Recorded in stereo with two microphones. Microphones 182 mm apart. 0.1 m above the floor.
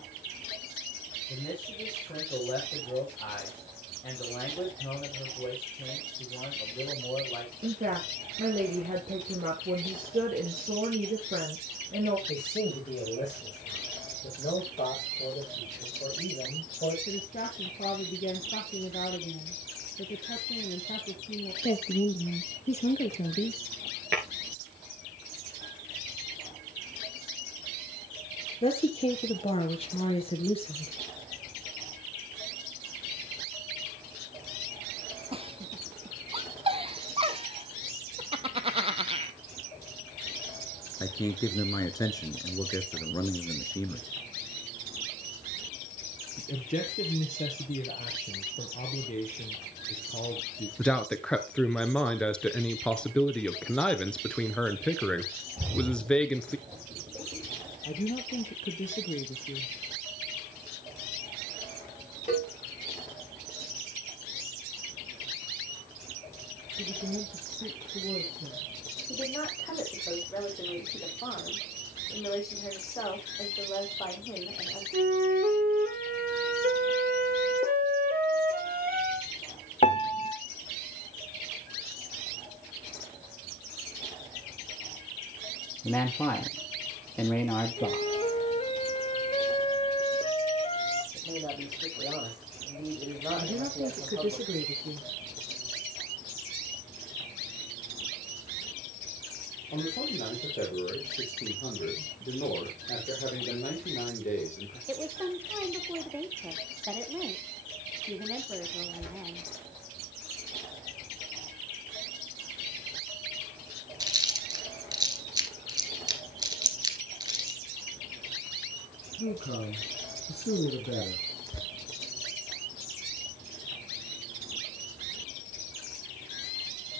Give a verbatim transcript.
The mischievous twinkle left the girl's eyes, and the languid tone of her voice changed to one a little more like... In fact, my lady had picked him up when he stood in sore need of friends, and no... He seemed to be a listless man, with no thought for the future, or even for... The distracted father began fussing about again, with a touching and impressive teamwork. There's the Indian. He's hungry, Toby. Leslie came to the bar which Marius had loosened. I can't give them my attention and look after the running of the machinery. The objective necessity of action from obligation is called duty. The doubt that crept through my mind as to any possibility of connivance between her and Pickering was as vague and fleeting. I do not think it could disagree with you. She began to creep towards him. He did not covet the coast relatively to the farm, in relation to herself as beloved by him and others. The man fired, and Reynard dropped. It may not be strictly honest. Indeed, it is not. I do not think it could public. disagree with you. On the twenty-ninth of February, sixteen hundred, De Nord, after having been ninety-nine days in prison... It was some time before the bank took, but at length, he was an emperor's rolling man. No, Carl. The sooner the better.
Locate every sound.
1.3 s a man speaking: 25° left (ahead or behind), 7.5 m
7.6 s a woman speaking: 50° right (ahead or behind), 2.5 m
12.3 s a man speaking: 45° left (ahead or behind), 8 m
17.1 s a woman speaking: 50° left (ahead or behind), 2 m
21.6 s a woman speaking: 40° left (ahead or behind), 1.6 m
24.1 s tapping: 75° right (ahead or behind), 4.5 m
28.6 s a woman speaking: 35° left (ahead or behind), 2 m
35.3 s a giggle: 35° right (ahead or behind), 0.8 m
41.0 s a man speaking: 20° left (ahead or behind), 1.1 m
46.4 s a man speaking: 45° left (ahead or behind), 2 m
50.8 s a man speaking: 5° left (ahead or behind), 1.2 m
55.6 s a splash: 35° right (ahead or behind), 5.5 m
57.9 s a woman speaking: 45° left (ahead or behind), 1.7 m
62.3 s a cowbell: 45° left (ahead or behind), 7 m
66.8 s a woman speaking: 45° right (ahead or behind), 3 m
69.1 s a woman speaking: 20° left (ahead or behind), 6.5 m
74.9 s a flute: 60° right (ahead or behind), 1.3 m
79.8 s a piano: 40° left (ahead or behind), 1.0 m
85.8 s a man speaking: 5° left (ahead or behind), 1.6 m
87.8 s a flute: 35° left (ahead or behind), 0.7 m
91.1 s a man speaking: 25° right (ahead or behind), 5.5 m
93.4 s a woman speaking: 70° right (ahead or behind), 3.5 m
99.7 s a man speaking: 45° left (ahead or behind), 4.5 m
104.9 s a woman speaking: 10° right (ahead or behind), 2 m
108.9 s tearing paper: 55° left (ahead or behind), 8 m
114.0 s chewing: 25° right (ahead or behind), 1.9 m
119.2 s a man speaking: 75° left (ahead or behind), 4 m
121.5 s tearing paper: 25° left (ahead or behind), 0.7 m